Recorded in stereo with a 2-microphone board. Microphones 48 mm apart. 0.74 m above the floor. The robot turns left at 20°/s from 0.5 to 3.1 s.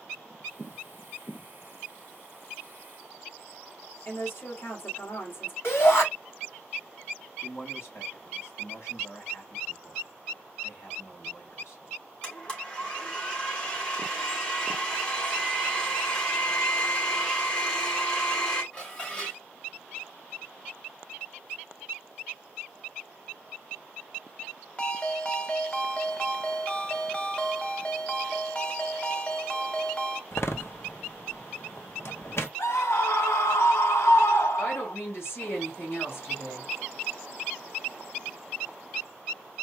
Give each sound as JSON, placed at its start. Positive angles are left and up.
{"t": 4.0, "sound": "a woman speaking", "side_deg": 55, "distance_m": 3.0}
{"t": 5.6, "sound": "a shout", "side_deg": 60, "distance_m": 3.5}
{"t": 7.4, "sound": "a man speaking", "side_deg": 60, "distance_m": 3.5}
{"t": 12.2, "sound": "a blender", "side_deg": 20, "distance_m": 3.0}
{"t": 18.7, "sound": "dishes clattering", "side_deg": 15, "distance_m": 3.0}
{"t": 24.8, "sound": "a ringtone", "side_deg": 25, "distance_m": 1.0}
{"t": 30.3, "sound": "a door slam", "side_deg": 60, "distance_m": 0.8}
{"t": 32.6, "sound": "a scream", "side_deg": 70, "distance_m": 1.3}
{"t": 34.6, "sound": "a woman speaking", "side_deg": 60, "distance_m": 3.5}